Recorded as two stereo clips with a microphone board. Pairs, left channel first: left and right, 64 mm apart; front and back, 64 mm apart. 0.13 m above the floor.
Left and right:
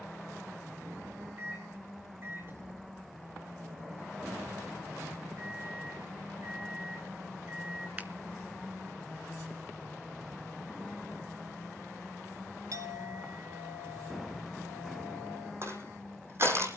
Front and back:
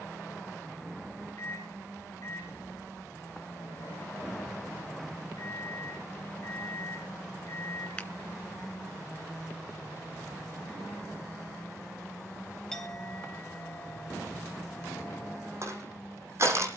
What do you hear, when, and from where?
1.4 s a microwave: 45° right, 8 m
8.0 s a finger snap: 50° right, 1.1 m
12.7 s a clink: 80° right, 2.5 m
15.6 s crushing: 135° right, 3 m